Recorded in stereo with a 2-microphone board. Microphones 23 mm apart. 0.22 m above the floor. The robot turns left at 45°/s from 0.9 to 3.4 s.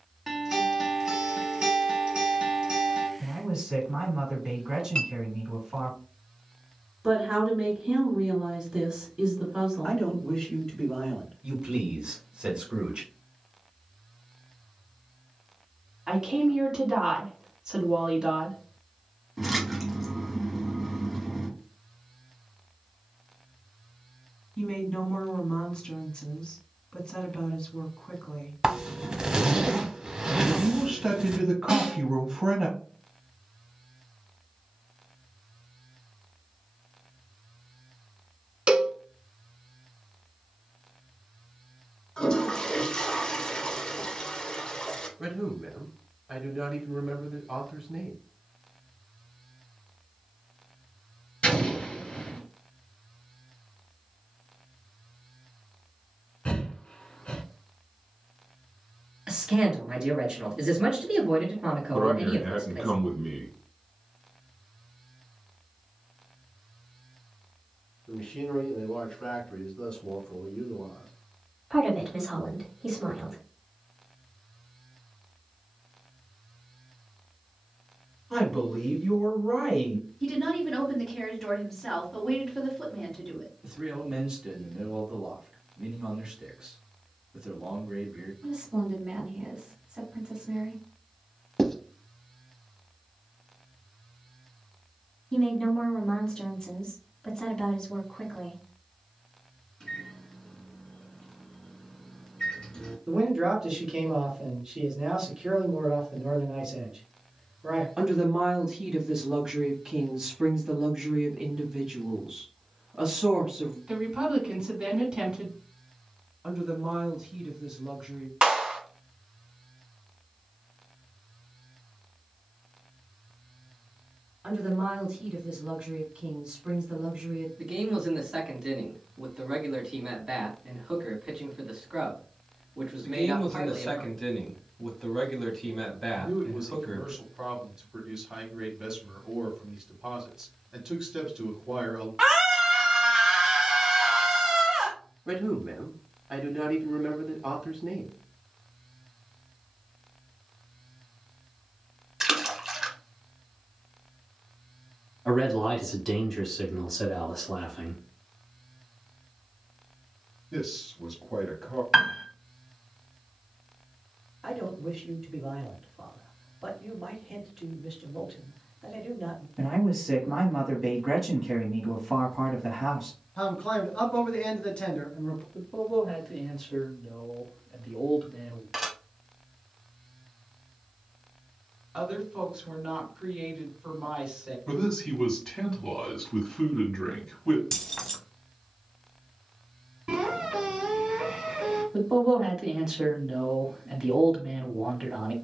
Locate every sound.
0.3 s a guitar: 25° right, 0.8 m; by 3.1 s 120° right, 0.8 m
3.2 s a man speaking: 40° right (ahead or behind), 2 m; by 6.0 s 35° right (ahead or behind), 2 m
5.0 s a clink: 45° left (ahead or behind), 1.6 m
7.0 s a woman speaking: 35° right (ahead or behind), 1.9 m
9.8 s a man speaking: 30° left (ahead or behind), 1.8 m
11.4 s a man speaking: 50° right (ahead or behind), 1.5 m
16.1 s a woman speaking: 30° right (ahead or behind), 1.5 m
19.4 s a splash: centre (ahead or behind), 0.8 m
24.6 s a woman speaking: 45° left (ahead or behind), 2 m
28.6 s a zipper: 35° right (ahead or behind), 0.7 m
30.4 s a man speaking: 30° right (ahead or behind), 1.1 m
31.7 s a snare drum: 40° right (ahead or behind), 2.0 m
38.7 s a cowbell: 55° right (ahead or behind), 0.7 m
42.2 s a toilet flushing: 40° left (ahead or behind), 0.7 m
45.2 s a man speaking: 15° right (ahead or behind), 1.0 m
51.4 s an explosion: 65° left (ahead or behind), 1.7 m
56.5 s breathing: 60° left (ahead or behind), 0.8 m
59.3 s a man speaking: 30° right (ahead or behind), 1.4 m
61.9 s a man speaking: 25° right (ahead or behind), 1.2 m
68.1 s a man speaking: 50° left (ahead or behind), 1.7 m
71.7 s a woman speaking: 10° right (ahead or behind), 1.6 m
78.3 s a woman speaking: 5° left (ahead or behind), 1.4 m
80.2 s a woman speaking: 15° left (ahead or behind), 1.8 m
83.6 s a man speaking: 35° right (ahead or behind), 1.4 m
88.4 s a woman speaking: 35° right (ahead or behind), 1.3 m
91.6 s writing: 15° left (ahead or behind), 0.6 m
95.3 s a woman speaking: 35° left (ahead or behind), 1.4 m
99.8 s a microwave: 40° left (ahead or behind), 2 m
103.1 s a man speaking: 30° right (ahead or behind), 1.9 m
108.0 s a woman speaking: 25° right (ahead or behind), 1.4 m
113.9 s a woman speaking: 35° right (ahead or behind), 2 m
116.4 s a woman speaking: 20° right (ahead or behind), 1.0 m
118.4 s a clap: 45° right (ahead or behind), 1.9 m
124.4 s a woman speaking: 50° right (ahead or behind), 1.7 m
127.6 s a man speaking: 30° right (ahead or behind), 1.3 m
133.0 s a man speaking: 15° left (ahead or behind), 1.0 m
136.1 s a man speaking: 20° right (ahead or behind), 1.1 m
142.2 s a scream: 30° right (ahead or behind), 1.3 m
145.2 s a man speaking: 20° right (ahead or behind), 1.4 m
152.2 s a splash: 20° right (ahead or behind), 0.6 m
155.2 s a man speaking: 5° left (ahead or behind), 1.3 m
160.5 s a man speaking: centre (ahead or behind), 1.0 m
161.9 s a piano: 5° right (ahead or behind), 0.8 m
164.4 s a man speaking: 10° right (ahead or behind), 1.6 m
169.6 s a man speaking: 5° right (ahead or behind), 1.1 m
173.4 s a man speaking: 55° left (ahead or behind), 1.7 m
175.5 s a man speaking: 20° left (ahead or behind), 1.3 m
178.7 s dishes clattering: 5° right (ahead or behind), 1.1 m
181.9 s a woman speaking: 45° right (ahead or behind), 1.8 m
184.7 s a man speaking: 20° left (ahead or behind), 1.6 m
187.7 s keys jangling: 25° left (ahead or behind), 0.7 m
190.1 s a squeak: 45° right (ahead or behind), 1.9 m
191.9 s a man speaking: 25° right (ahead or behind), 1.0 m